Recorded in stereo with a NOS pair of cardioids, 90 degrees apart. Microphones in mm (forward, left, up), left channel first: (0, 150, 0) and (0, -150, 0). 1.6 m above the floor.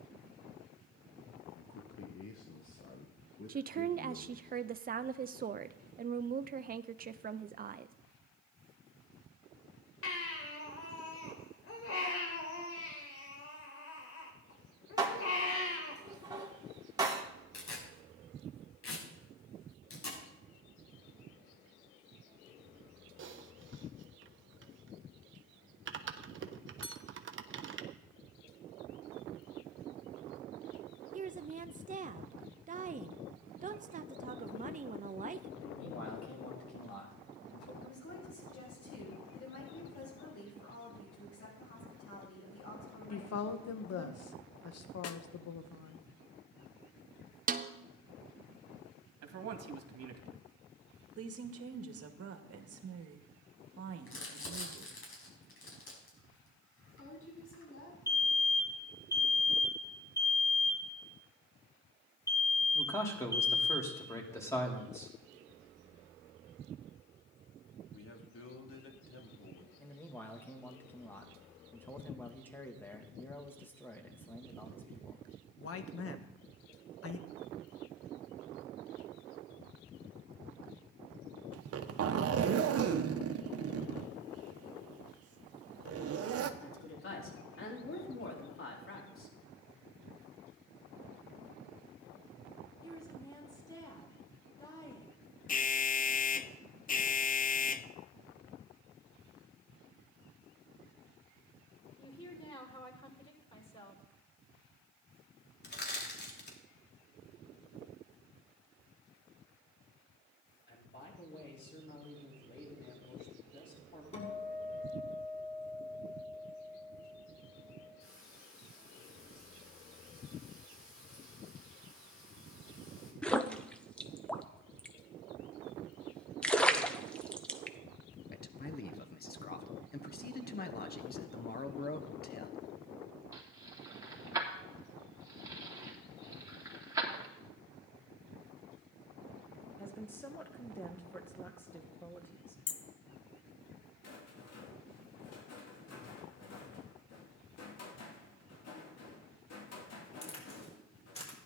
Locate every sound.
1.6 s a man speaking: 65° left, 1.3 m; by 4.5 s 25° left, 2.5 m
3.5 s a woman speaking: 30° right, 0.5 m
10.0 s a baby crying: 55° left, 3 m
15.0 s dishes clattering: 15° right, 2.5 m
17.5 s tearing paper: 50° left, 6 m
23.2 s typing on a keyboard: 45° right, 1.1 m
26.8 s a bell: 20° left, 1.3 m
31.1 s a woman speaking: 30° right, 0.6 m
35.6 s a man speaking: 60° left, 7.5 m
37.8 s a woman speaking: 55° left, 7.5 m
43.1 s a woman speaking: 60° left, 1.6 m
45.0 s a snare drum: 60° left, 1.0 m
47.5 s a snare drum: 30° right, 1.0 m
49.2 s a man speaking: 60° right, 2 m
51.2 s a woman speaking: 55° right, 1.9 m
54.1 s crumpling: 50° left, 5.5 m
58.1 s a fire alarm: 10° left, 3.5 m
62.8 s a man speaking: 10° left, 3.5 m
67.9 s a man speaking: 50° left, 3 m
69.8 s a man speaking: 5° left, 2.5 m
75.6 s a man speaking: 50° left, 1.5 m
81.5 s a zipper: 55° right, 1.2 m
86.6 s a woman speaking: 45° left, 4.5 m
92.8 s a woman speaking: 15° left, 3.5 m
95.5 s an alarm: 30° left, 0.6 m
102.0 s a woman speaking: 20° left, 5.5 m
105.6 s crushing: 35° left, 3.5 m
110.7 s a man speaking: 40° left, 8.5 m
114.1 s a guitar: 20° left, 5.5 m
118.0 s frying: 50° left, 5 m
123.2 s a splash: 5° left, 1.0 m
128.3 s a man speaking: 35° left, 1.4 m
133.3 s keys jangling: 10° right, 3 m
139.8 s a woman speaking: 5° left, 1.9 m
142.7 s hammering: 70° left, 1.2 m
144.0 s a rattle: 60° left, 3 m
150.2 s a crack: 20° left, 5.5 m